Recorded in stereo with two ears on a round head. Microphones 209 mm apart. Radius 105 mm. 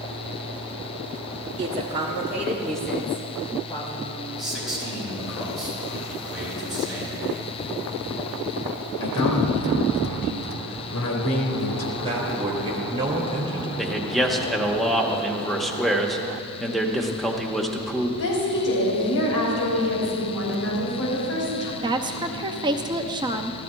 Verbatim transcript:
It's a complicated nuisance. sixteen across. Waiting to stay. I got it. When I leaned into the backboard, paying no attention to They had guessed at a law of inverse squares, and their difficulty was to prove. This he did a year after we had seen one another for the first time. Dad scrubbed her face till it shone.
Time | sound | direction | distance
1.6 | a woman speaking | 30° right (ahead or behind) | 1.4 m
4.4 | a man speaking | centre (ahead or behind) | 5 m
9.0 | a man speaking | 75° left (ahead or behind) | 3.5 m
12.0 | a man speaking | 25° right (ahead or behind) | 2.5 m
13.8 | a man speaking | centre (ahead or behind) | 1.0 m
18.2 | a woman speaking | 65° left (ahead or behind) | 3 m
21.8 | a woman speaking | 20° right (ahead or behind) | 0.7 m